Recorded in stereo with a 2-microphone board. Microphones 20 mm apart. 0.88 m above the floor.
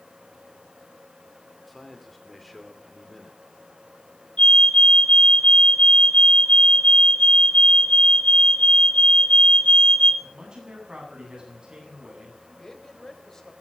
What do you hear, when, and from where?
1.7 s a man speaking: 5° left (ahead or behind), 3 m
4.4 s a fire alarm: 60° left (ahead or behind), 4.5 m
10.2 s a man speaking: 40° right (ahead or behind), 8.5 m
12.5 s a man speaking: 25° left (ahead or behind), 3.5 m